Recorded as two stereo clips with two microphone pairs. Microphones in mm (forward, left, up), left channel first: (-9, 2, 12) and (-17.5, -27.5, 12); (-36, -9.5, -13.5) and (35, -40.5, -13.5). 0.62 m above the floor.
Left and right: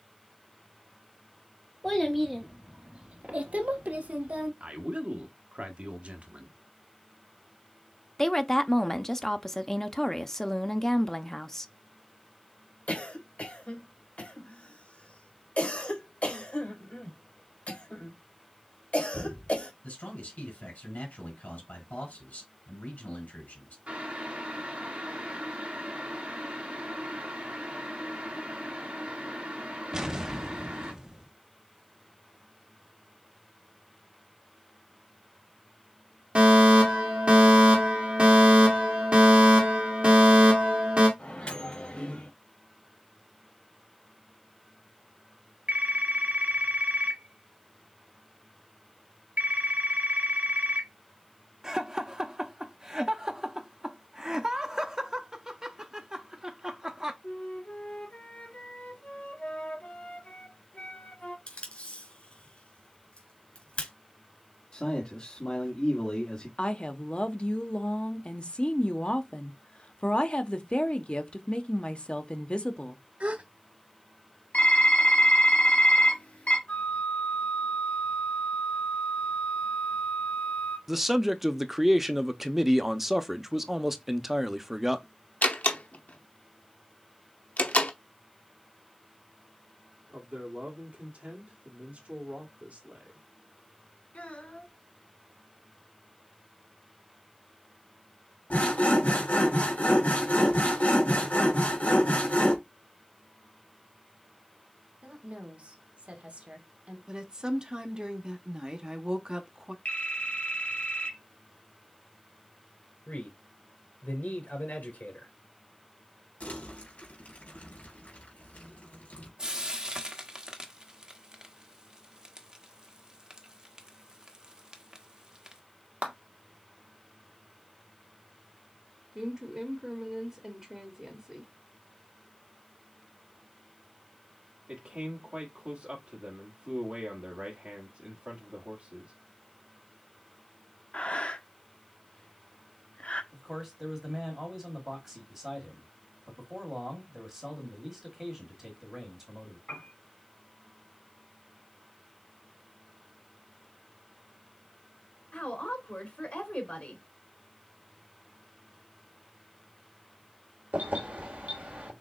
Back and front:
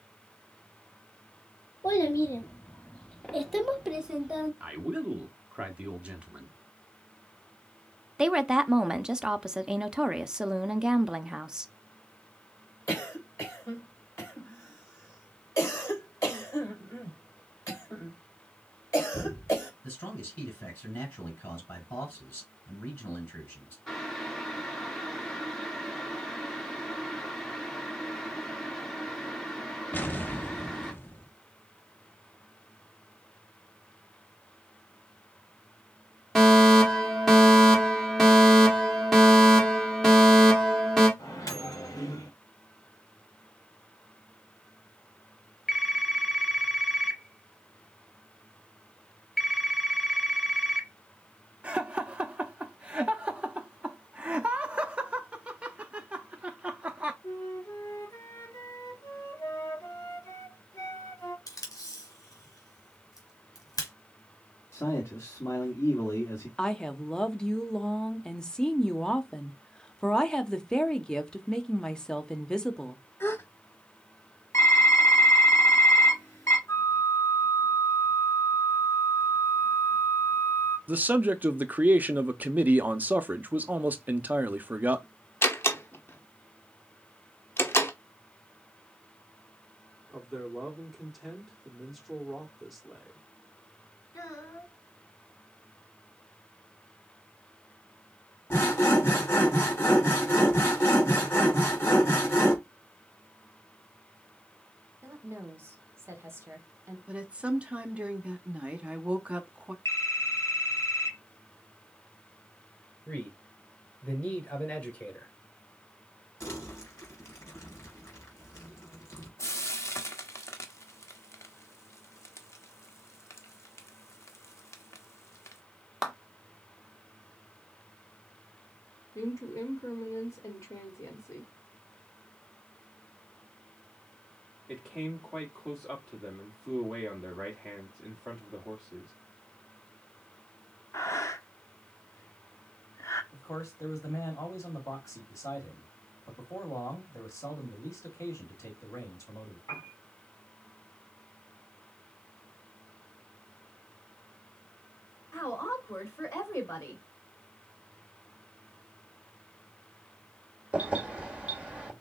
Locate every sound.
1.8 s a child speaking: 155° left, 1.0 m; by 4.5 s 95° right, 1.8 m
4.6 s a man speaking: 90° right, 0.9 m
8.2 s a woman speaking: 25° left, 0.5 m
12.9 s a cough: 110° left, 3.5 m
19.8 s a man speaking: 95° left, 4 m
23.9 s boiling: 120° right, 1.7 m
29.9 s an explosion: 155° right, 0.6 m
36.4 s a fire alarm: 110° right, 2.0 m
41.2 s a microwave: 125° left, 3 m
45.7 s a phone ringing: 110° right, 1.4 m
51.6 s laughter: 75° right, 0.6 m
57.2 s a flute: 120° left, 3.5 m
61.5 s tape being pulled: 125° left, 3 m
64.7 s a man speaking: 125° left, 1.5 m
66.6 s a woman speaking: 85° left, 0.8 m
73.2 s a gasp: 145° right, 1.1 m
74.5 s typing on a keyboard: 110° left, 3.5 m
76.7 s a flute: 115° left, 1.4 m
80.9 s a man speaking: 40° right, 0.6 m
85.4 s a door slam: 105° left, 0.9 m
90.1 s a man speaking: 110° right, 1.8 m
94.1 s a child speaking: 115° left, 3.5 m
98.5 s sawing: 100° left, 2.5 m
105.0 s a woman speaking: 75° right, 1.8 m
107.1 s a woman speaking: 75° right, 0.8 m
109.8 s a phone ringing: 115° left, 1.6 m
113.1 s a man speaking: 90° left, 2.5 m
116.4 s crumpling: 110° left, 3 m
119.4 s frying: 160° right, 0.9 m
126.0 s a clap: 105° right, 1.5 m
129.2 s a woman speaking: 175° right, 1.3 m
134.7 s a man speaking: 115° right, 1.4 m
140.9 s breathing: 120° left, 0.6 m
143.3 s a man speaking: 175° right, 1.5 m
149.7 s a piano: 120° left, 3 m
155.3 s a woman speaking: 110° left, 2.5 m
160.7 s keys jangling: 90° right, 1.9 m